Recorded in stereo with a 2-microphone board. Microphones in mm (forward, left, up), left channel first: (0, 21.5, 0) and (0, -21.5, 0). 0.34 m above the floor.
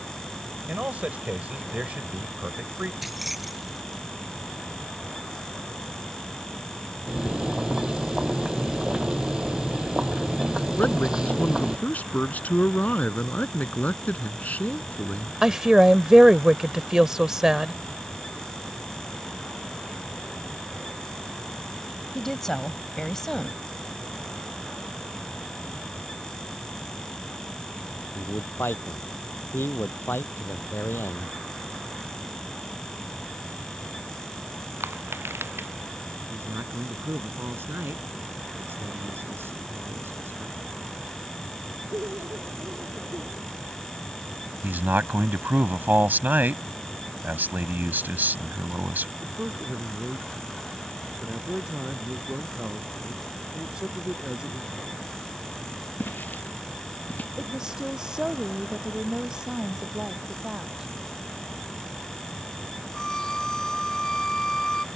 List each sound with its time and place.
0.7 s a man speaking: 40° right (ahead or behind)
3.0 s keys jangling: 5° right (ahead or behind)
7.1 s boiling: 20° right (ahead or behind)
10.8 s a man speaking: 40° left (ahead or behind)
15.4 s a woman speaking: 15° right (ahead or behind)
22.1 s a woman speaking: 15° left (ahead or behind)
28.1 s a man speaking: 65° left (ahead or behind)
34.8 s crushing: 85° right
36.3 s a man speaking: 75° right (ahead or behind)
41.9 s laughter: 75° right (ahead or behind)
44.6 s a man speaking: 50° right (ahead or behind)
49.2 s a man speaking: 25° right (ahead or behind)
56.0 s footsteps: 55° left (ahead or behind); by 57.3 s 40° left (ahead or behind)
57.4 s a woman speaking: 20° right (ahead or behind)
62.9 s a violin: 15° left (ahead or behind)